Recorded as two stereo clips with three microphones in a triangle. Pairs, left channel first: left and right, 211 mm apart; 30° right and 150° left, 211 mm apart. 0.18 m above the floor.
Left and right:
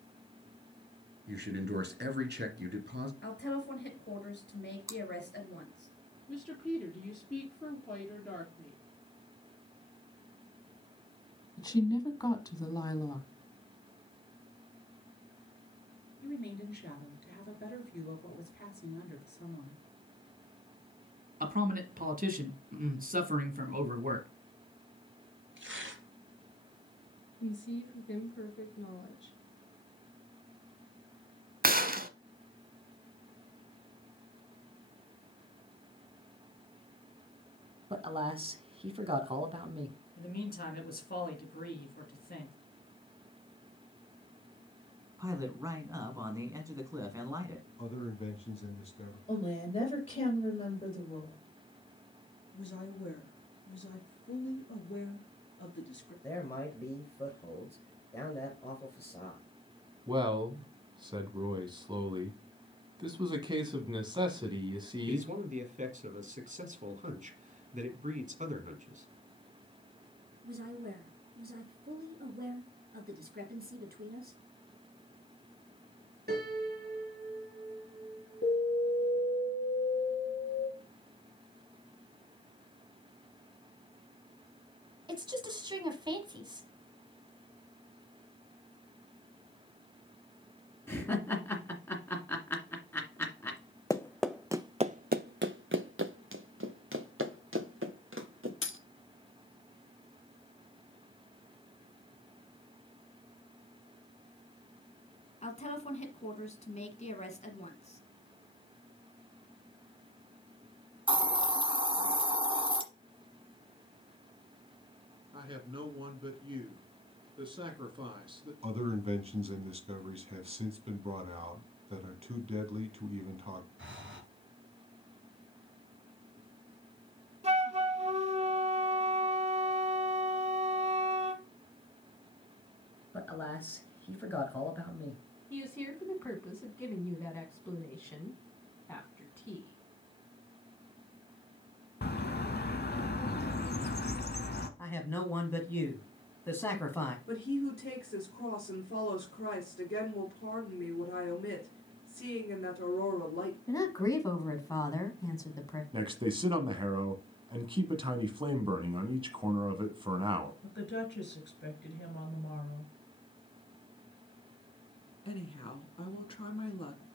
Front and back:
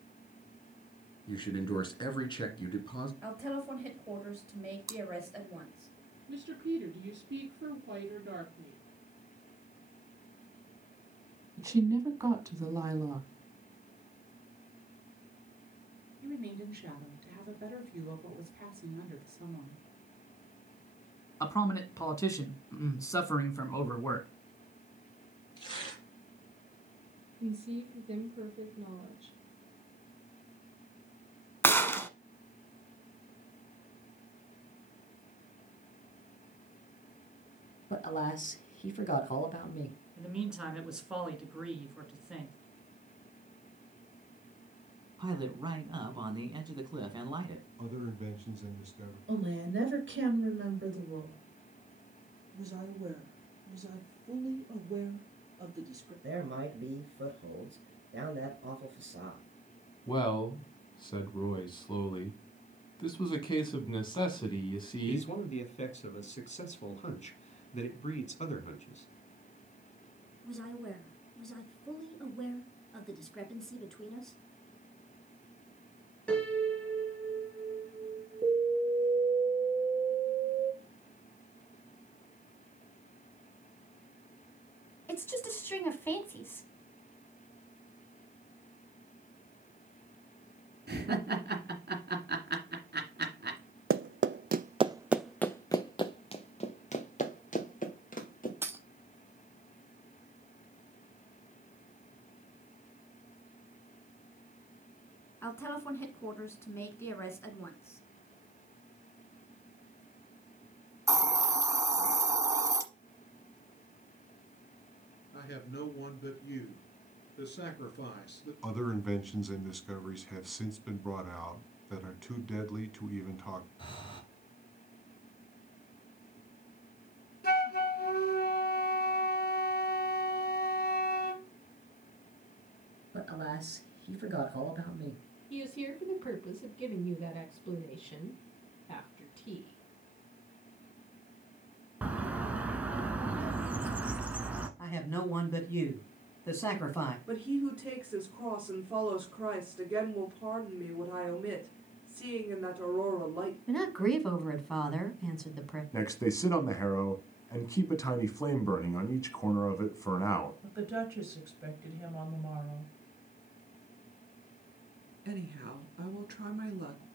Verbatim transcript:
You should endorse every check you deposit. I'll telephone headquarters to make the arrest at once. Mister Peter, do you speak for white or dark meat? She never got to the lilac. He remained in shadow to have a better view of what was passing under the sunlight. A prominent politician, suffering from overwork. Conceived with imperfect knowledge. But alas, he forgot all about me. In the meantime, it was folly to grieve or to think. Pilot right up on the edge of the cliff and light it. Other inventions and discoveries. Only I never can remember the role. Was I aware? Was I fully aware of the description? There might be footholds down that awful facade. Well, said Roy slowly, this was a case of necessity, you see. It's one of the effects of a successful hunch, that it breeds other hunches. Was I aware? Was I fully aware of the discrepancy between us? It's just a string of fancies. I'll telephone headquarters to make the arrest at once. I have no one but you. The sacrifice. The Other inventions and discoveries have since been brought out that are too deadly to even talk. But alas, he forgot all about me. He is here for the purpose of giving you that explanation after tea. I have no one but you, the sacrifice. But he who takes his cross and follows Christ again will pardon me what I omit, seeing in that aurora light. Do not grieve over it, Father, answered the priest. Next they sit on the harrow and keep a tiny flame burning on each corner of it for an hour. But the Duchess expected him on the morrow. Anyhow, I will try my luck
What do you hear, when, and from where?
1.3 s a man speaking: 95° right, 1.8 m
3.2 s a woman speaking: 75° left, 3.5 m
4.9 s chewing: 150° right, 1.0 m
6.3 s a woman speaking: 170° left, 2 m
11.6 s a woman speaking: 110° left, 1.1 m
16.2 s a woman speaking: 120° left, 2.5 m
21.4 s a man speaking: 100° right, 1.3 m
25.6 s tearing paper: 95° right, 2 m
27.4 s a woman speaking: 95° left, 2.5 m
31.6 s a gunshot: 105° right, 0.7 m
37.9 s a man speaking: 45° right, 1.2 m
40.2 s a man speaking: 65° left, 2.5 m
45.2 s a man speaking: 155° right, 1.6 m
47.8 s a man speaking: 125° left, 1.4 m
49.3 s a woman speaking: 145° left, 3 m
52.5 s a woman speaking: 80° left, 2.5 m
56.2 s a man speaking: 160° left, 2.5 m
60.1 s a man speaking: 60° right, 1.2 m
65.1 s a man speaking: 65° right, 1.7 m
70.4 s a woman speaking: 115° right, 2.5 m
76.3 s a piano: 115° right, 2 m
78.4 s an alarm: 90° left, 1.3 m
85.1 s a woman speaking: 95° right, 1.2 m
90.9 s laughter: 165° left, 2 m
93.9 s running footsteps: 165° left, 0.6 m; by 98.5 s 80° right, 2 m
98.6 s a dropped coin: 70° left, 0.8 m
105.4 s a woman speaking: 45° left, 1.6 m
111.1 s a hiss: 140° right, 1.3 m
115.3 s a man speaking: 30° right, 2 m
118.6 s a man speaking: 120° right, 1.4 m
123.8 s breathing: 95° right, 1.3 m
127.4 s a flute: 40° right, 0.7 m
133.1 s a man speaking: 170° left, 2.5 m
135.5 s a woman speaking: 15° left, 1.6 m
142.0 s a bird: 70° left, 0.9 m
144.8 s a man speaking: 30° left, 1.3 m
147.3 s a woman speaking: 65° left, 2.5 m
153.7 s a woman speaking: 55° left, 1.4 m
155.9 s a man speaking: 80° right, 1.0 m
160.6 s a woman speaking: 75° left, 3.5 m
165.2 s a woman speaking: 145° left, 1.8 m